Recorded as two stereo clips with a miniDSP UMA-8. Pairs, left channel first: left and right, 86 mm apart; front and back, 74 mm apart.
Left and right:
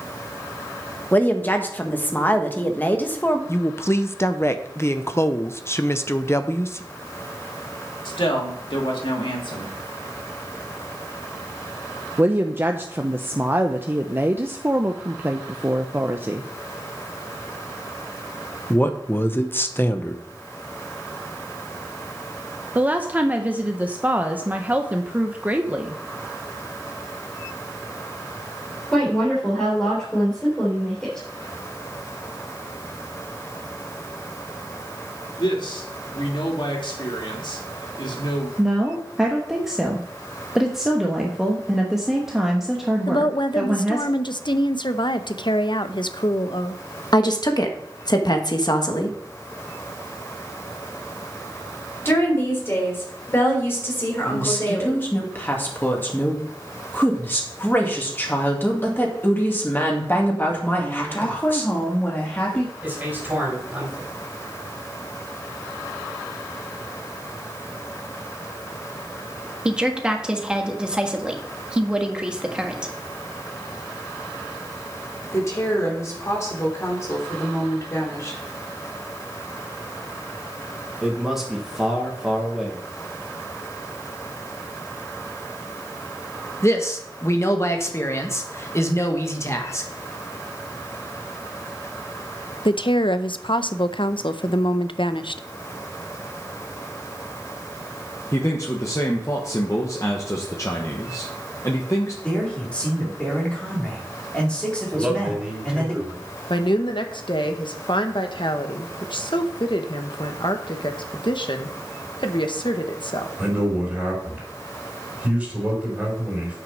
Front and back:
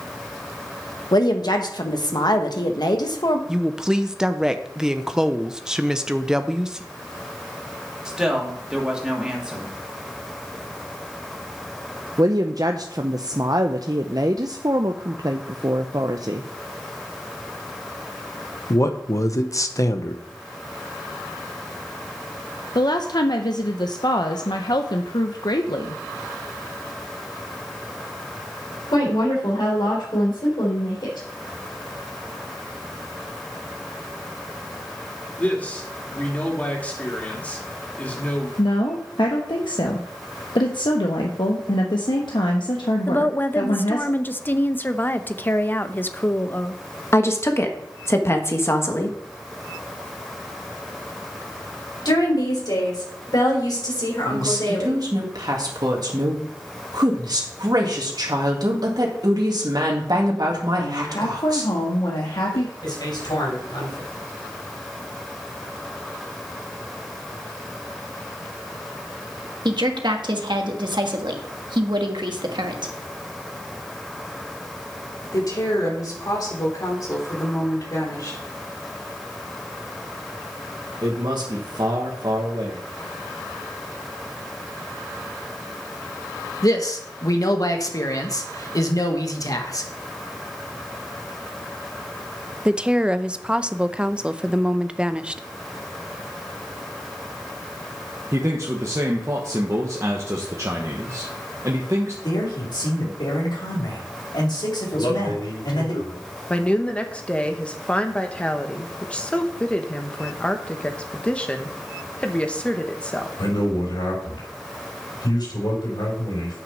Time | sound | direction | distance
1.1 | a woman speaking | 20° left | 1.2 m
3.5 | a woman speaking | 105° left | 0.6 m
8.1 | a woman speaking | 100° left | 2.5 m
12.2 | a woman speaking | 150° right | 0.6 m
18.7 | a man speaking | 30° left | 0.9 m
22.8 | a woman speaking | 20° right | 0.8 m
28.9 | a woman speaking | 10° left | 3.5 m
35.4 | a man speaking | 70° left | 3 m
38.6 | a woman speaking | 5° right | 1.1 m
43.1 | a woman speaking | 65° left | 0.7 m
47.1 | a woman speaking | 55° left | 1.3 m
52.0 | a woman speaking | 30° left | 3.5 m
54.3 | a woman speaking | 155° left | 2 m
60.8 | a woman speaking | 20° left | 1.5 m
62.8 | a man speaking | 20° right | 5.5 m
69.7 | a woman speaking | 170° right | 1.5 m
75.3 | a woman speaking | 35° left | 4 m
81.0 | a man speaking | 175° right | 1.4 m
86.6 | a man speaking | 35° left | 1.4 m
92.7 | a woman speaking | 105° left | 0.5 m
98.3 | a man speaking | 135° left | 1.2 m
102.2 | a man speaking | 15° left | 3.5 m
104.9 | a man speaking | 10° right | 2.5 m
106.5 | a woman speaking | 75° left | 1.1 m
113.4 | a man speaking | 15° right | 5.5 m